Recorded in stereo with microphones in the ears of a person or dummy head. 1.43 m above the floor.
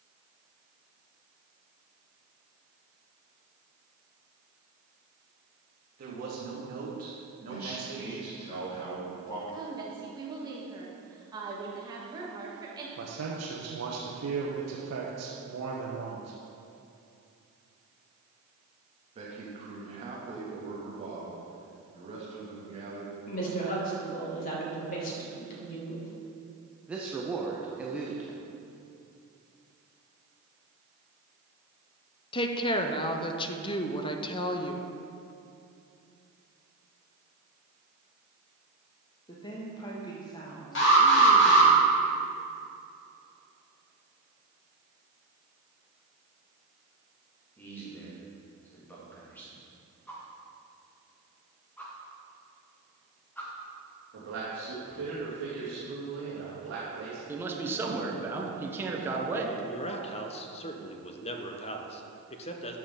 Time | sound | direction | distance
6.0 | a man speaking | 45° right (ahead or behind) | 2.5 m
7.4 | a man speaking | 25° left (ahead or behind) | 2.5 m
9.5 | a woman speaking | 20° right (ahead or behind) | 1.8 m
13.0 | a man speaking | 80° right | 1.2 m
19.1 | a man speaking | 30° right (ahead or behind) | 2.5 m
23.3 | a woman speaking | 45° left (ahead or behind) | 2.5 m
26.9 | a man speaking | 5° right (ahead or behind) | 0.5 m
32.3 | a woman speaking | 25° left (ahead or behind) | 0.6 m
39.3 | a woman speaking | 25° left (ahead or behind) | 1.2 m
40.8 | an alarm | 65° left (ahead or behind) | 3 m
47.6 | a man speaking | 10° left (ahead or behind) | 2.5 m
50.1 | a whoosh | 10° left (ahead or behind) | 1.6 m
54.1 | a man speaking | 65° right (ahead or behind) | 2.5 m
57.3 | a man speaking | 15° right (ahead or behind) | 1.1 m
59.6 | a man speaking | 30° left (ahead or behind) | 1.0 m